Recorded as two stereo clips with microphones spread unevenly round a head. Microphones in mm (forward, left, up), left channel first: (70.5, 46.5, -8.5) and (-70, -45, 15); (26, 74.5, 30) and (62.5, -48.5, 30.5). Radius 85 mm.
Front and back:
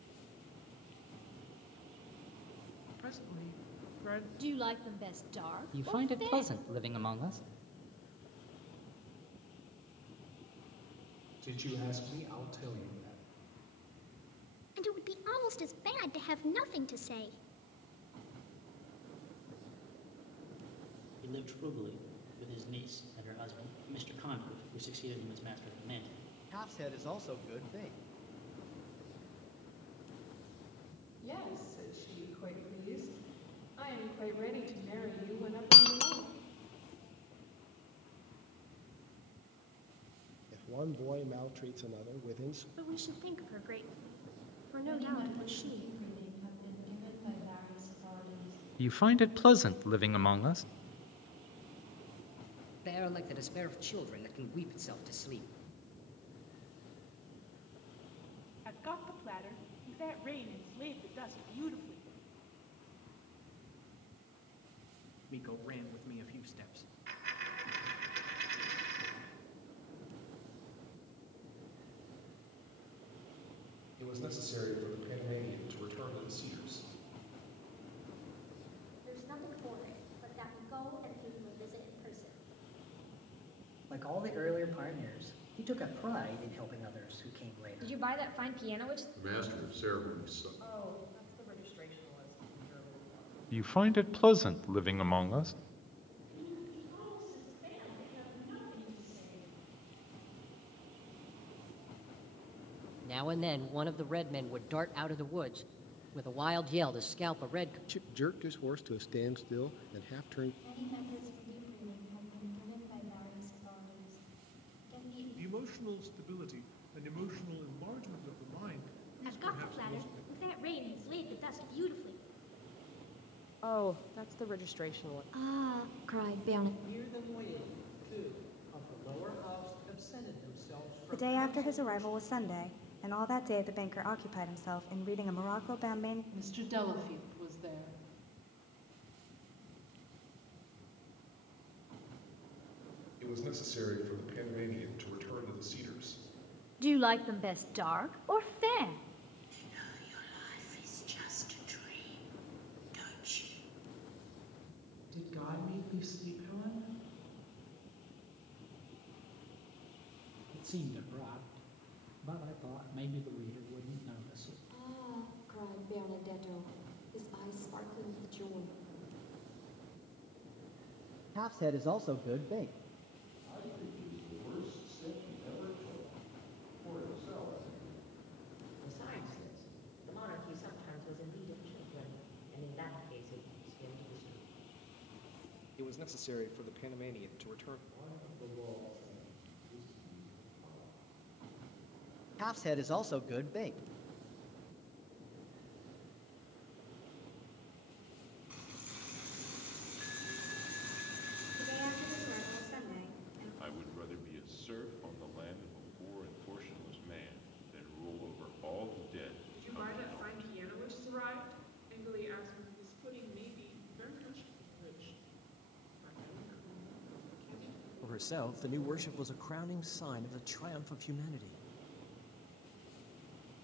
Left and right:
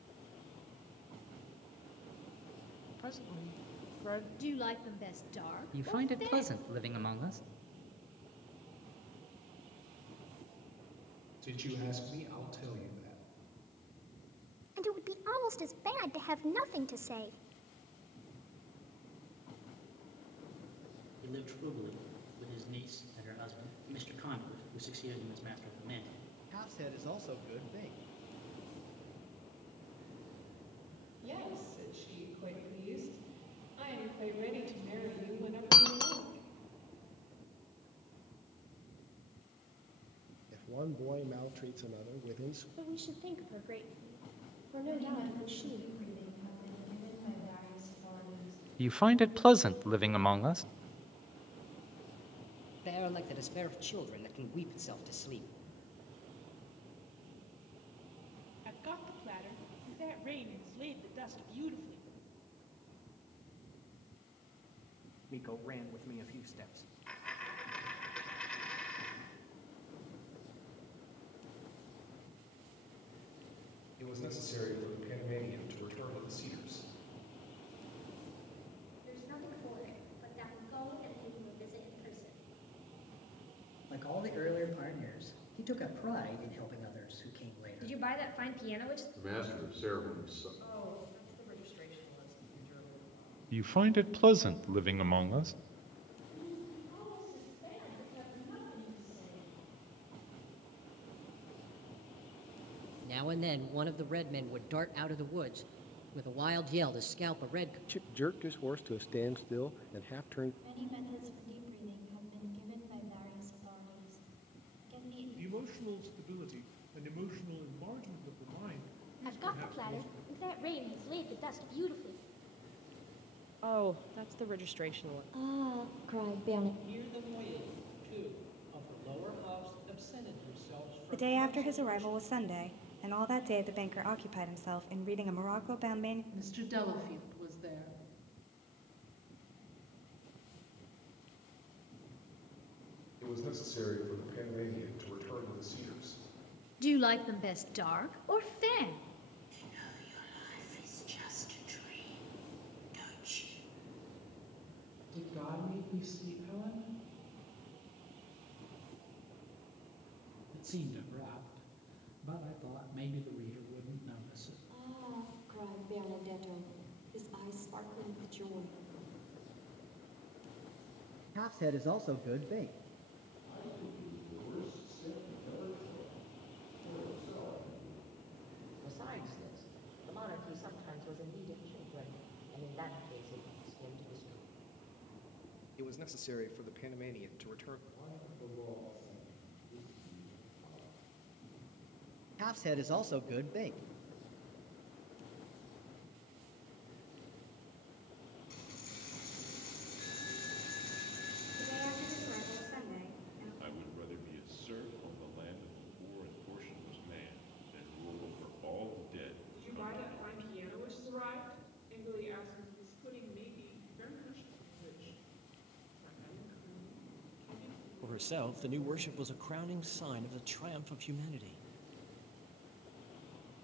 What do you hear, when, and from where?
3.0 s a woman speaking: 50° left, 1.2 m
4.4 s a woman speaking: 155° left, 1.1 m
5.7 s a man speaking: 85° right, 1.0 m
11.4 s a man speaking: 75° right, 4.5 m
14.8 s a woman speaking: straight ahead, 0.8 m
21.2 s a man speaking: 95° right, 3 m
26.5 s a man speaking: 60° right, 1.4 m
31.2 s a woman speaking: 40° right, 9.5 m
35.7 s breaking glass: 75° left, 0.7 m
40.5 s a man speaking: 95° right, 1.2 m
42.8 s a woman speaking: 130° right, 1.4 m
44.9 s a woman speaking: 155° left, 8.5 m
48.8 s a man speaking: 10° left, 0.6 m
52.9 s a man speaking: 70° left, 1.7 m
58.6 s a woman speaking: 50° right, 2.5 m
65.3 s a man speaking: 40° left, 1.7 m
67.1 s a dropped coin: 170° right, 3 m
74.0 s a man speaking: 150° left, 7.5 m
79.0 s a woman speaking: 145° left, 5.5 m
83.9 s a man speaking: 135° left, 3 m
87.8 s a woman speaking: 145° left, 2 m
89.2 s a man speaking: 160° right, 4.5 m
90.6 s a woman speaking: 115° left, 7 m
93.5 s a man speaking: 55° right, 0.7 m
96.3 s a woman speaking: 175° left, 6 m
103.0 s a man speaking: 65° right, 0.9 m
107.9 s a man speaking: 30° left, 0.6 m
110.6 s a woman speaking: 35° right, 9 m
115.4 s a man speaking: 115° right, 1.8 m
119.2 s a woman speaking: 45° left, 1.5 m
123.6 s a woman speaking: 35° right, 0.6 m
125.3 s a woman speaking: 130° right, 1.1 m
126.8 s a man speaking: 40° right, 5 m
131.1 s a woman speaking: 35° right, 1.0 m
136.3 s a woman speaking: 95° right, 2.5 m
143.2 s a man speaking: 175° left, 5.5 m
146.8 s a woman speaking: 130° left, 1.0 m
149.5 s whispering: 120° right, 3.5 m
155.1 s a woman speaking: 145° right, 7 m
160.5 s a man speaking: 85° right, 1.9 m
164.7 s a woman speaking: 30° right, 4 m
171.3 s a man speaking: 85° right, 0.7 m
173.5 s a man speaking: 130° left, 10 m
178.8 s a woman speaking: 15° right, 4.5 m
185.8 s a man speaking: 90° left, 1.4 m
187.9 s a man speaking: 160° left, 5 m
192.4 s a man speaking: 55° right, 0.9 m
198.5 s a dropped coin: 135° left, 7.5 m
201.6 s a woman speaking: 110° right, 4 m
203.6 s a man speaking: 60° right, 3 m
209.5 s a woman speaking: 130° right, 5.5 m
212.8 s a woman speaking: 160° left, 4 m
218.0 s a man speaking: 35° right, 0.9 m